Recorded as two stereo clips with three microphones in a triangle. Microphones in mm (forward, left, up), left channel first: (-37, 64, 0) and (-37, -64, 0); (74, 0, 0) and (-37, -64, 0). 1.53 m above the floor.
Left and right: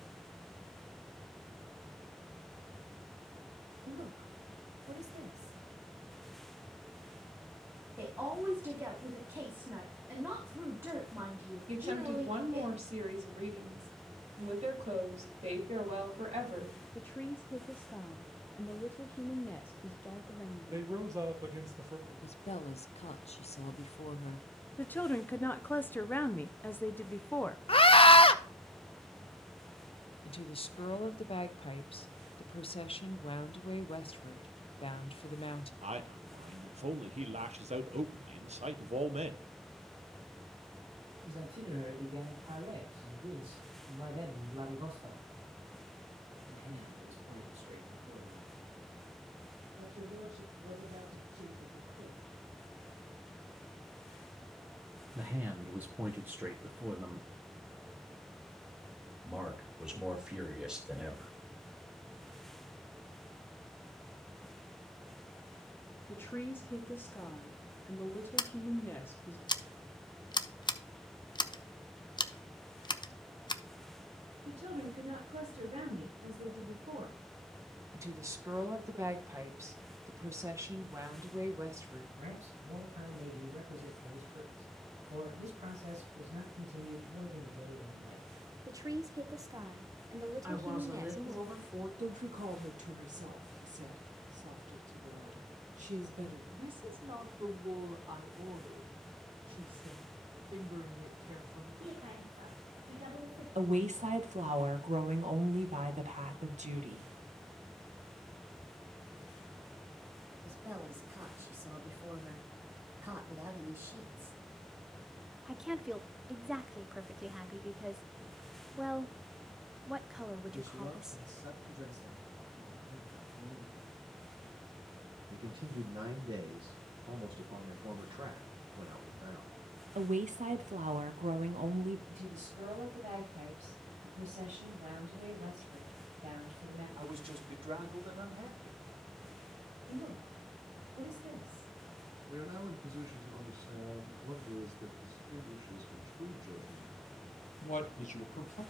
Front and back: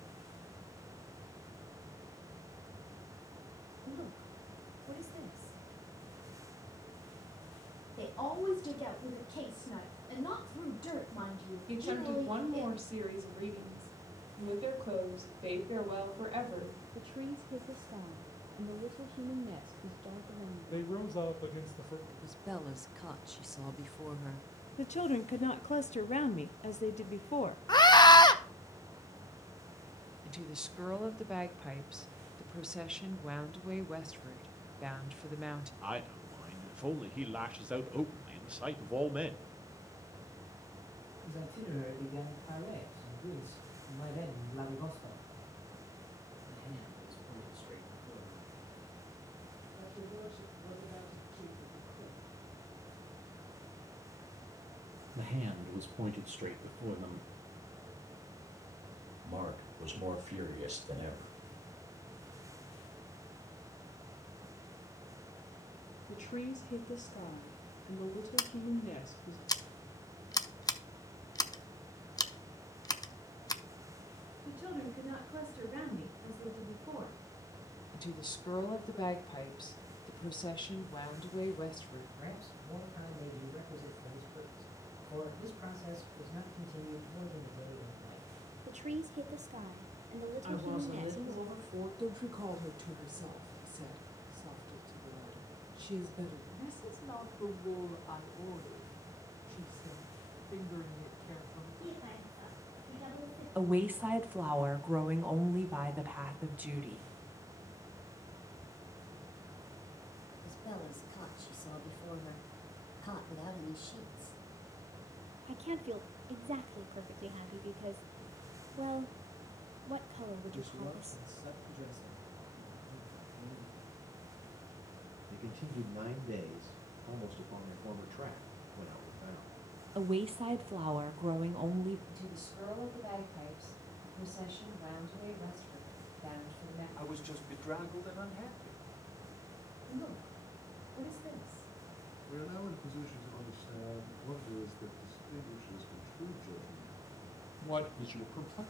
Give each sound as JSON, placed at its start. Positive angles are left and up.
{"t": 3.9, "sound": "a woman speaking", "azimuth_deg": -115, "distance_m": 1.6}
{"t": 8.0, "sound": "a woman speaking", "azimuth_deg": -30, "distance_m": 3.0}
{"t": 11.7, "sound": "a woman speaking", "azimuth_deg": -110, "distance_m": 3.5}
{"t": 16.9, "sound": "a woman speaking", "azimuth_deg": 165, "distance_m": 0.6}
{"t": 20.7, "sound": "a man speaking", "azimuth_deg": -25, "distance_m": 1.6}
{"t": 22.1, "sound": "a woman speaking", "azimuth_deg": 125, "distance_m": 0.6}
{"t": 24.8, "sound": "a woman speaking", "azimuth_deg": 15, "distance_m": 0.6}
{"t": 27.7, "sound": "a scream", "azimuth_deg": 70, "distance_m": 0.6}
{"t": 30.2, "sound": "a woman speaking", "azimuth_deg": 125, "distance_m": 0.7}
{"t": 35.8, "sound": "a man speaking", "azimuth_deg": -70, "distance_m": 0.8}
{"t": 41.2, "sound": "a man speaking", "azimuth_deg": -45, "distance_m": 3.5}
{"t": 46.5, "sound": "a man speaking", "azimuth_deg": -65, "distance_m": 5.5}
{"t": 49.8, "sound": "a man speaking", "azimuth_deg": -70, "distance_m": 5.5}
{"t": 55.1, "sound": "a man speaking", "azimuth_deg": -165, "distance_m": 0.9}
{"t": 59.2, "sound": "a man speaking", "azimuth_deg": -175, "distance_m": 2.0}
{"t": 66.1, "sound": "a woman speaking", "azimuth_deg": 15, "distance_m": 1.6}
{"t": 68.4, "sound": "scissors", "azimuth_deg": 70, "distance_m": 0.5}
{"t": 74.5, "sound": "a woman speaking", "azimuth_deg": -75, "distance_m": 3.5}
{"t": 77.9, "sound": "a woman speaking", "azimuth_deg": -25, "distance_m": 1.6}
{"t": 82.2, "sound": "a man speaking", "azimuth_deg": -85, "distance_m": 7.0}
{"t": 88.7, "sound": "a woman speaking", "azimuth_deg": -150, "distance_m": 1.0}
{"t": 90.4, "sound": "a woman speaking", "azimuth_deg": -165, "distance_m": 2.5}
{"t": 92.0, "sound": "a woman speaking", "azimuth_deg": -95, "distance_m": 2.0}
{"t": 96.5, "sound": "a woman speaking", "azimuth_deg": -45, "distance_m": 3.5}
{"t": 101.8, "sound": "a woman speaking", "azimuth_deg": -90, "distance_m": 3.5}
{"t": 103.5, "sound": "a woman speaking", "azimuth_deg": -75, "distance_m": 1.3}
{"t": 110.3, "sound": "a woman speaking", "azimuth_deg": -20, "distance_m": 2.5}
{"t": 115.5, "sound": "a woman speaking", "azimuth_deg": -175, "distance_m": 0.6}
{"t": 120.5, "sound": "a man speaking", "azimuth_deg": -150, "distance_m": 2.0}
{"t": 125.3, "sound": "a man speaking", "azimuth_deg": -140, "distance_m": 1.3}
{"t": 129.9, "sound": "a woman speaking", "azimuth_deg": -105, "distance_m": 0.5}
{"t": 132.1, "sound": "a woman speaking", "azimuth_deg": -85, "distance_m": 7.0}
{"t": 137.0, "sound": "a man speaking", "azimuth_deg": -50, "distance_m": 2.0}
{"t": 139.9, "sound": "a woman speaking", "azimuth_deg": -80, "distance_m": 4.5}
{"t": 142.3, "sound": "a man speaking", "azimuth_deg": -35, "distance_m": 3.5}
{"t": 147.6, "sound": "a man speaking", "azimuth_deg": 80, "distance_m": 1.4}